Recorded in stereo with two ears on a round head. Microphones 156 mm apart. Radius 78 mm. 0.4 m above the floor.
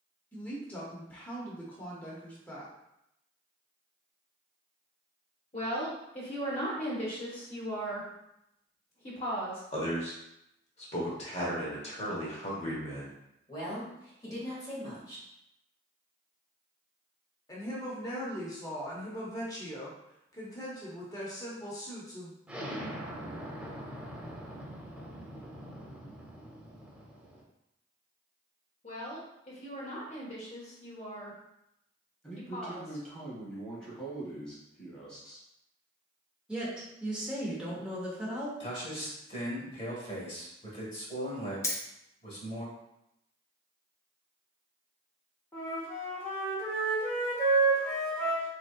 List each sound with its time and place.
0.3 s a woman speaking: 10° left (ahead or behind), 0.9 m
5.5 s a woman speaking: 35° left (ahead or behind), 1.1 m
9.7 s a man speaking: 35° left (ahead or behind), 1.3 m
13.5 s a woman speaking: 20° left (ahead or behind), 1.9 m
17.5 s a woman speaking: 20° left (ahead or behind), 0.8 m
22.5 s an explosion: 5° right (ahead or behind), 0.6 m
28.8 s a woman speaking: 40° left (ahead or behind), 1.0 m
32.2 s a man speaking: 5° left (ahead or behind), 1.9 m
36.5 s a woman speaking: 5° right (ahead or behind), 1.1 m
38.6 s a man speaking: 30° left (ahead or behind), 1.5 m
41.6 s keys jangling: 15° left (ahead or behind), 0.5 m
45.5 s a flute: 15° left (ahead or behind), 1.3 m